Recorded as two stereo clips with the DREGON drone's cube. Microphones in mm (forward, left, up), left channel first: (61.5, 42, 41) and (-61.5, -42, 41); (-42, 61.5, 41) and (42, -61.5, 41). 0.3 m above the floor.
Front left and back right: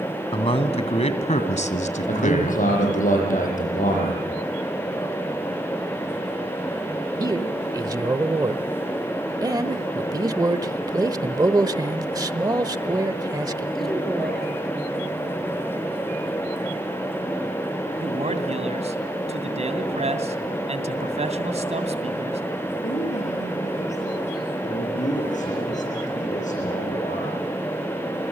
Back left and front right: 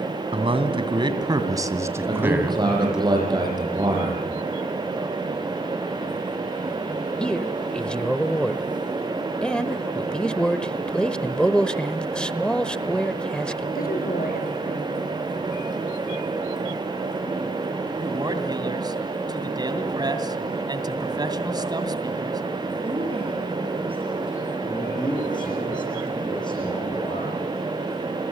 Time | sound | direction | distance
0.3 | a man speaking | 10° right | 2.5 m
2.1 | a man speaking | 5° left | 10 m
7.2 | a man speaking | 160° right | 1.0 m
13.8 | a woman speaking | 125° left | 7.5 m
18.0 | a man speaking | 115° right | 2.5 m
22.8 | a woman speaking | straight ahead | 7 m
24.6 | a man speaking | 65° left | 8.5 m